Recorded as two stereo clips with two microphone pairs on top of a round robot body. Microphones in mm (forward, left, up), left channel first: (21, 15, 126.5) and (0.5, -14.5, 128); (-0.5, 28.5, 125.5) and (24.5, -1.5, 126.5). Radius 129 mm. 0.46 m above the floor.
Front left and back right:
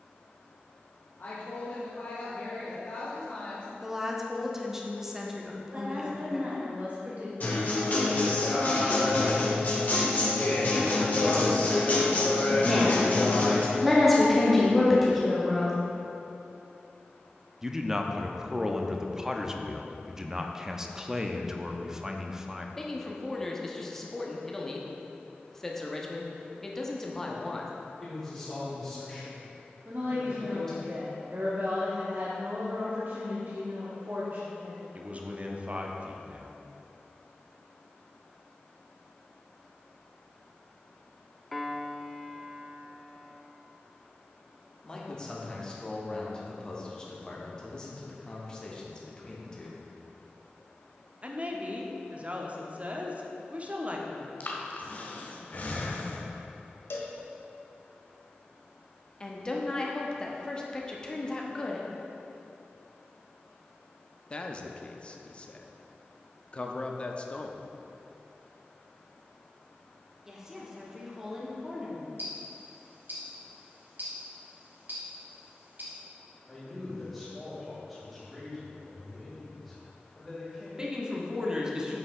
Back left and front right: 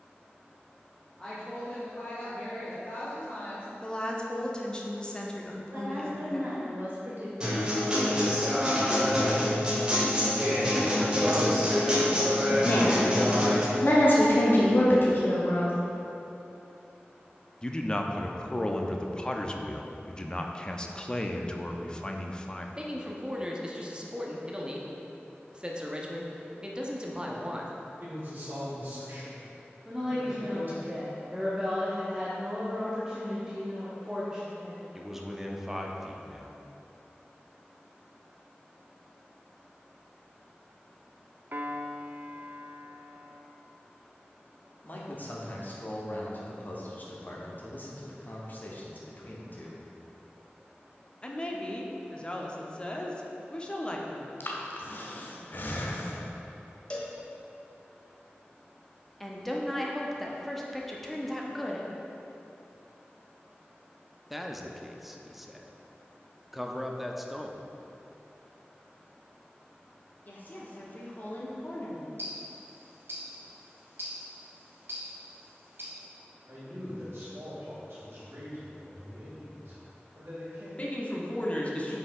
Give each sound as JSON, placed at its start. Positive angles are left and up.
{"t": 1.2, "sound": "a woman speaking", "azimuth_deg": 65, "distance_m": 1.7}
{"t": 3.8, "sound": "a woman speaking", "azimuth_deg": 165, "distance_m": 1.2}
{"t": 5.7, "sound": "a woman speaking", "azimuth_deg": -85, "distance_m": 2.0}
{"t": 7.4, "sound": "a guitar", "azimuth_deg": 20, "distance_m": 2.0}
{"t": 12.7, "sound": "a woman speaking", "azimuth_deg": 140, "distance_m": 1.3}
{"t": 17.6, "sound": "a man speaking", "azimuth_deg": 170, "distance_m": 0.8}
{"t": 22.8, "sound": "a man speaking", "azimuth_deg": -5, "distance_m": 1.1}
{"t": 28.0, "sound": "a man speaking", "azimuth_deg": -5, "distance_m": 2.5}
{"t": 29.9, "sound": "a woman speaking", "azimuth_deg": -120, "distance_m": 1.4}
{"t": 35.0, "sound": "a man speaking", "azimuth_deg": -125, "distance_m": 1.1}
{"t": 41.5, "sound": "a piano", "azimuth_deg": -30, "distance_m": 0.7}
{"t": 44.8, "sound": "a man speaking", "azimuth_deg": 115, "distance_m": 1.8}
{"t": 51.2, "sound": "a woman speaking", "azimuth_deg": -170, "distance_m": 1.1}
{"t": 54.4, "sound": "breathing", "azimuth_deg": 100, "distance_m": 1.1}
{"t": 56.9, "sound": "a cowbell", "azimuth_deg": 70, "distance_m": 1.1}
{"t": 59.2, "sound": "a woman speaking", "azimuth_deg": 55, "distance_m": 1.3}
{"t": 64.3, "sound": "a man speaking", "azimuth_deg": 40, "distance_m": 0.9}
{"t": 70.2, "sound": "a woman speaking", "azimuth_deg": 160, "distance_m": 1.8}
{"t": 72.2, "sound": "ticking", "azimuth_deg": -85, "distance_m": 0.6}
{"t": 76.5, "sound": "a man speaking", "azimuth_deg": -25, "distance_m": 2.0}
{"t": 80.8, "sound": "a man speaking", "azimuth_deg": 170, "distance_m": 1.5}